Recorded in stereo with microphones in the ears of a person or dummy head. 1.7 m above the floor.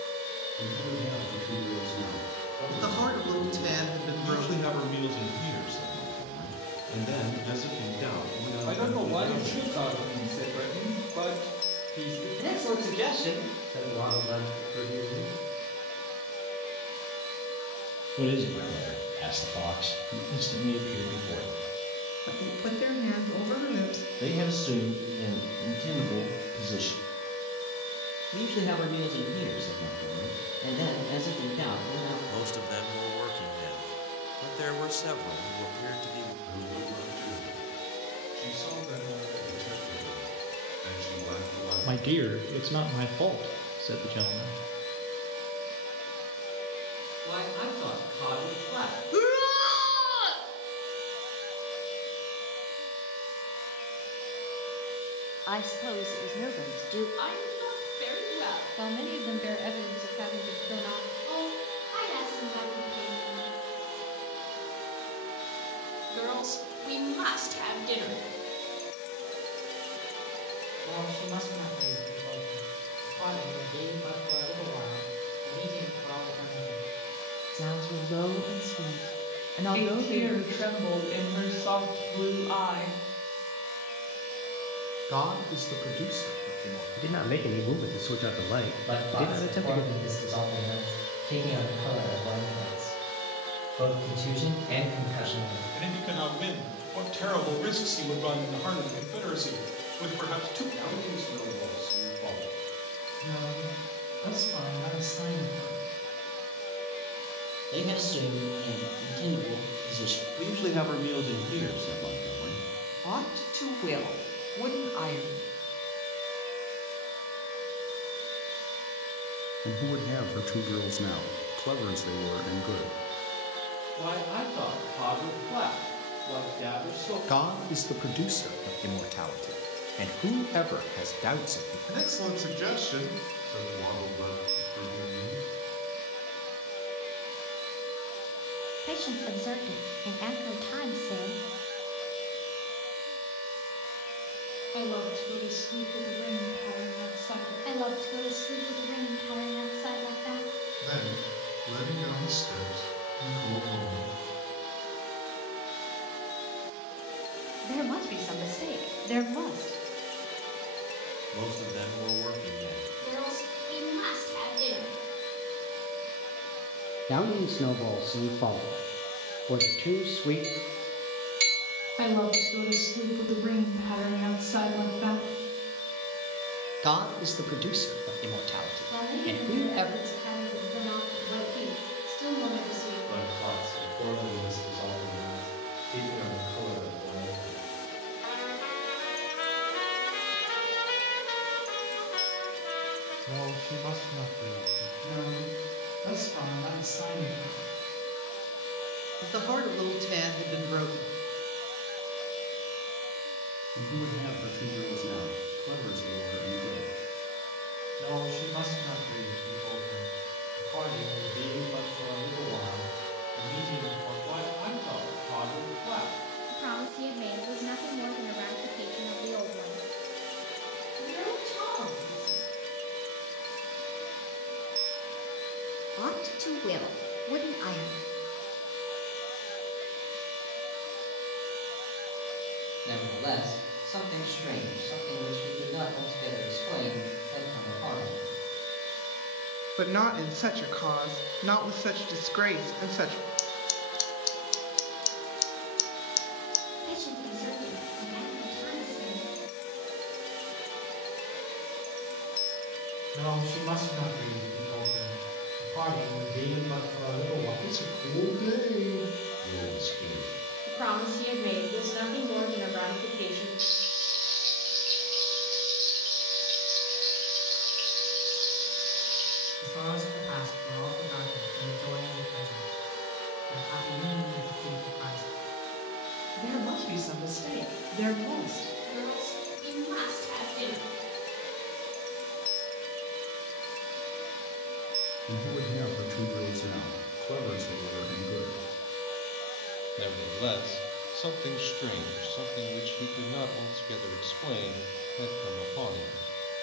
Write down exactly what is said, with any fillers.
The heart of little Ted had been We usually broken. have our meals in here, said my father. And then, as if in doubt, he went on I to don't know repeat why you another. should talk to me, said Breton, but he's the Excellent suggestion, said the Waddle-Dum approvingly. "What is it, my brother?" asked the fox, who instantly appeared before them. But they put their hands over her lips. They had assumed an untenable position. "We usually have our meals in here," said my father, and then, as if in doubt, he went on. Most of them were working men, but there were several who appeared to be who would love too. She saw them already tempting her, and she laughed aloud. "My dear, it's not my fault," said the gentleman. "Why, I thought cod was black." "I suppose it was nobody's do." "I know not very well." "While many of them bear evidence of having been thrown off." "Oh, I asked them that in pity." "Girls, we must have dinner." Well, she must not leave, he told her, departing indeed but for a little while, a meeting for all eternity. Sounds were low and sweet, and although a tear they... trembled in her soft blue eye. God is the producer of immortality. He did not make any movement to switch out the light. But he did not attempt to get his dissolving health, taking on the color of blankets. Both contusion and concussion hit. And if he could not win, what terrible risks he would run in the heart of the Confederacy, with perhaps two... Now meetings will all soon follow. No, thus far not a sign of her. They had assumed an untenable position. We usually have our meals in here, said Montgomery. Ought to will. Wooden iron. And who would have her two girls now, clever as they were and good? Why, I thought cod was black, like that or so. God is the producer of immortality, and whoever has doubts of him... An excellent suggestion, said the Waddle-Dum approvingly. Patience observed it, and after a time said, I love to go to sleep with the rain pattering outside. I love to go to sleep with the rain pattering outside like that. Then, letting down the steps, he called home. There must be some mistake. There must. Most of them were working men. Girls, we must have dinner. Doubting Snowball soon followed, for the two sweet... I love to go to sleep with the rain pattering outside like that. God is the producer of immortality. While many and of them bear evidence of having been thrown off with white feet, still more may be seen. But pots had formed in this dissolving mat, taking on the color of blanket. No, she must not grieve. No, thus far not a sign of her. But the heart of little Tad had been broken. And who would have her two girls now, clever as they were and good? No, she must not grieve, he told her, departing indeed but for a little while, a meeting for why I thought cod was black. The promise he had made was nothing more than a ratification of the old one. Of your own tongue, he said. Ought to will. Wooden iron. Nevertheless, something strange, something which he could not altogether explain, had come upon him. But not in such a cause, not with such disgrace and such... Patience observed it, and after a time said, No, she must not grieve, he told her, departing would be but for a little while. It's a cool day, Will whispered. The promise he had made was nothing more than a ratification. The sorrows of the past were all forgotten in the joy of the present, that happy union with the thief in Christ. There must be some mistake. There must. Girls, we must have dinner. And who would have her two girls now, clever as they were and good? Nevertheless, something strange, something which he could not altogether explain, had come upon him.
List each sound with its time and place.
0.6 s a man speaking: 10° right (ahead or behind), 4 m
2.7 s a man speaking: 85° right, 1.4 m
4.2 s a man speaking: 70° left (ahead or behind), 1.5 m
8.7 s a man speaking: 25° right (ahead or behind), 1.6 m
12.4 s a man speaking: 5° right (ahead or behind), 1.8 m
18.2 s a man speaking: centre (ahead or behind), 1.2 m
22.3 s a woman speaking: 65° left (ahead or behind), 1.3 m
24.2 s a man speaking: centre (ahead or behind), 0.9 m
28.3 s a man speaking: 50° left (ahead or behind), 1.0 m
32.3 s a man speaking: 75° left (ahead or behind), 0.7 m
36.5 s a man speaking: 70° right (ahead or behind), 3 m
41.8 s a man speaking: 65° right (ahead or behind), 0.5 m
47.2 s a man speaking: 75° right (ahead or behind), 3.5 m
49.1 s a shout: 60° left (ahead or behind), 0.8 m
55.5 s a woman speaking: 15° left (ahead or behind), 0.6 m
57.2 s a woman speaking: 60° left (ahead or behind), 1.2 m
58.8 s a woman speaking: 5° right (ahead or behind), 0.9 m
61.2 s a woman speaking: 55° right (ahead or behind), 2.5 m
66.1 s a woman speaking: 85° right, 1.5 m
70.8 s a man speaking: 30° right (ahead or behind), 3 m
77.5 s a woman speaking: 10° left (ahead or behind), 0.5 m
79.7 s a woman speaking: 15° left (ahead or behind), 2 m
85.1 s a man speaking: 10° right (ahead or behind), 0.9 m
87.0 s a man speaking: 50° left (ahead or behind), 0.5 m
88.9 s a man speaking: 25° right (ahead or behind), 2.5 m
95.8 s a man speaking: centre (ahead or behind), 2.5 m
100.7 s a man speaking: 65° right (ahead or behind), 3 m
103.2 s a woman speaking: 80° right, 4 m
107.7 s a man speaking: 35° right (ahead or behind), 1.5 m
110.4 s a man speaking: 15° left (ahead or behind), 1.1 m
113.0 s a woman speaking: 15° left (ahead or behind), 1.4 m
119.6 s a man speaking: 65° left (ahead or behind), 0.6 m
124.0 s a man speaking: 15° right (ahead or behind), 3 m
127.3 s a man speaking: 40° left (ahead or behind), 0.5 m
131.9 s a man speaking: 85° right, 1.3 m
138.8 s a woman speaking: 5° left (ahead or behind), 0.8 m
144.7 s a woman speaking: 35° left (ahead or behind), 1.7 m
147.7 s a woman speaking: centre (ahead or behind), 2 m
150.8 s a man speaking: 80° right, 1.8 m
157.6 s a woman speaking: 5° right (ahead or behind), 1.1 m
161.3 s a man speaking: 35° right (ahead or behind), 1.2 m
163.0 s a woman speaking: 60° right (ahead or behind), 4.5 m
167.1 s a man speaking: 20° left (ahead or behind), 0.5 m
169.6 s a clink: 65° right (ahead or behind), 4 m
172.0 s a woman speaking: 45° right (ahead or behind), 2.5 m
176.8 s a man speaking: 35° right (ahead or behind), 0.9 m
178.9 s a woman speaking: 85° right, 3.5 m
183.1 s a man speaking: 40° right (ahead or behind), 2.5 m
188.2 s a trumpet: 60° left (ahead or behind), 1.6 m
193.3 s a man speaking: 25° right (ahead or behind), 0.6 m
195.0 s a woman speaking: 50° right (ahead or behind), 2.5 m
199.2 s a man speaking: 50° right (ahead or behind), 1.1 m
203.8 s a man speaking: 65° right (ahead or behind), 2.0 m
208.0 s a man speaking: 30° right (ahead or behind), 1.8 m
214.2 s a man speaking: 45° right (ahead or behind), 2.5 m
216.5 s a woman speaking: 55° right (ahead or behind), 0.6 m
221.0 s a woman speaking: centre (ahead or behind), 2.5 m
226.0 s a woman speaking: 65° left (ahead or behind), 0.7 m
232.8 s a man speaking: 20° right (ahead or behind), 3.5 m
239.8 s a woman speaking: 65° right (ahead or behind), 0.6 m
243.4 s scissors: 80° left, 0.5 m
246.8 s a woman speaking: 80° right, 3 m
253.1 s a man speaking: 25° right (ahead or behind), 2 m
257.6 s a man speaking: 55° left (ahead or behind), 1.6 m
260.7 s a woman speaking: 15° right (ahead or behind), 3.5 m
263.6 s frying: 50° right (ahead or behind), 2.5 m
269.6 s a man speaking: 75° left (ahead or behind), 2 m
276.4 s a woman speaking: 35° right (ahead or behind), 1.5 m
278.9 s a woman speaking: 60° right (ahead or behind), 2.5 m
285.3 s a man speaking: 60° left (ahead or behind), 1.3 m
290.0 s a man speaking: 35° left (ahead or behind), 1.0 m